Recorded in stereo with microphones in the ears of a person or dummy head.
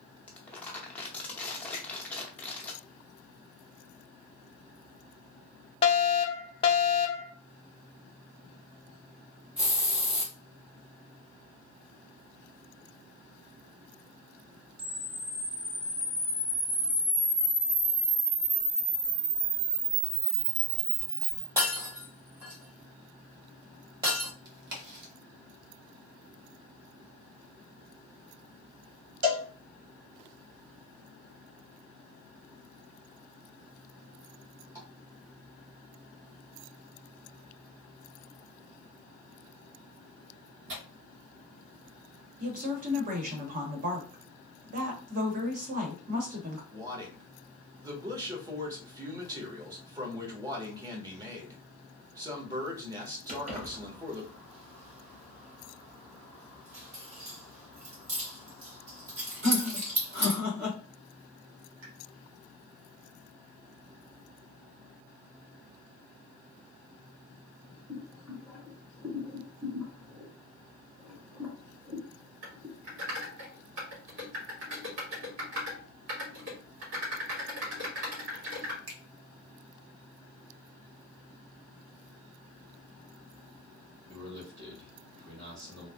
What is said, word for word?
He observed an abrasion upon the bark. That, though very slight, must have been wadding. The bush affords few materials from which wadding can be made. Some birds' nests are excellent for the lifted between us and the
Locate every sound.
0.3 s crumpling: 10° left (ahead or behind), 0.5 m
1.7 s a finger snap: 20° left (ahead or behind), 0.7 m
5.8 s a fire alarm: 20° left (ahead or behind), 0.6 m
9.6 s a hiss: 10° right (ahead or behind), 1.0 m
14.8 s a camera shutter: 35° right (ahead or behind), 1.5 m
21.6 s breaking glass: 25° right (ahead or behind), 1.7 m
24.4 s a crack: 60° right (ahead or behind), 1.1 m
29.2 s a cowbell: 70° right (ahead or behind), 1.6 m
34.8 s tapping: 15° right (ahead or behind), 1.2 m
40.7 s tearing paper: 55° right (ahead or behind), 1.0 m
42.4 s a woman speaking: 45° right (ahead or behind), 0.8 m
46.7 s a man speaking: 25° right (ahead or behind), 1.1 m
53.3 s keys jangling: 40° right (ahead or behind), 1.6 m
59.4 s laughter: 60° right (ahead or behind), 1.5 m
61.8 s a pop: 70° right (ahead or behind), 0.9 m
67.9 s boiling: 30° right (ahead or behind), 1.9 m
72.4 s typing on a keyboard: 55° right (ahead or behind), 1.3 m
78.9 s a finger snap: 85° right, 1.3 m
84.1 s a man speaking: 65° right (ahead or behind), 1.7 m